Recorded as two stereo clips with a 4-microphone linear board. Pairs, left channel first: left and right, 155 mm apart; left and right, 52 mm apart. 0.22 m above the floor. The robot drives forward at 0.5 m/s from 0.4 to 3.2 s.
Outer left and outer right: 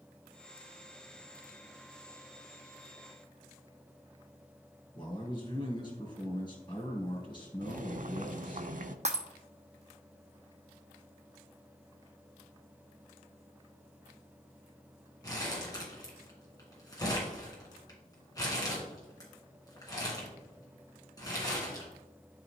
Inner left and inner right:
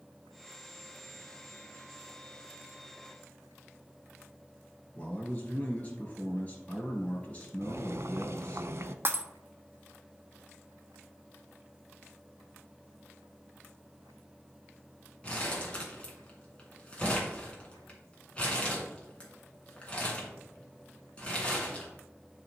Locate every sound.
5.0 s a man speaking: 30° left (ahead or behind), 3 m
7.6 s boiling: 60° right (ahead or behind), 0.5 m
9.1 s breaking glass: 45° right (ahead or behind), 1.0 m
15.2 s crumpling: 25° left (ahead or behind), 2.5 m